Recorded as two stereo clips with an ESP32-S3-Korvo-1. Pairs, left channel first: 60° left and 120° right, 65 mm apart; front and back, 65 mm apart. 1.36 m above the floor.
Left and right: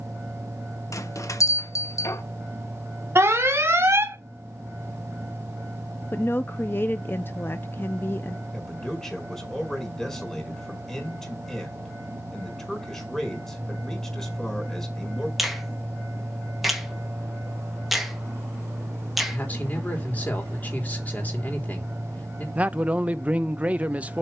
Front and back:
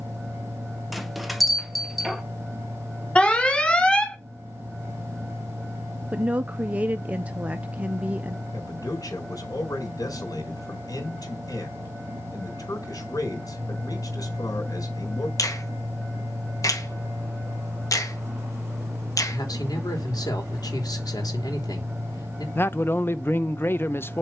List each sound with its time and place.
0.9 s a bell: 90° left, 1.0 m
3.1 s an alarm: 75° right, 1.3 m
6.1 s a woman speaking: 115° left, 0.6 m
8.5 s a man speaking: 25° right, 5 m
15.4 s a finger snap: 35° right, 1.5 m
19.3 s a man speaking: 5° right, 3.5 m
22.6 s a man speaking: 55° right, 0.7 m